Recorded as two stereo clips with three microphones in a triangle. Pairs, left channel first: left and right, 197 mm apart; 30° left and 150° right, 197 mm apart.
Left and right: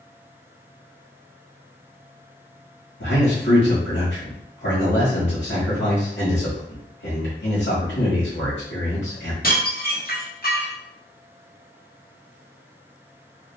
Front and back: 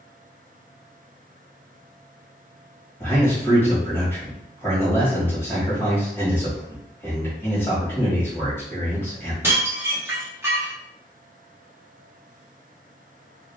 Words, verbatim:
The highest fruits of production are in the lessons of sacrifice and discipline, and in its opportunities for experienced athletes.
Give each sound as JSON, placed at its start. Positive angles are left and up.
{"t": 3.0, "sound": "a man speaking", "azimuth_deg": 105, "distance_m": 1.6}
{"t": 9.4, "sound": "dishes clattering", "azimuth_deg": 130, "distance_m": 1.0}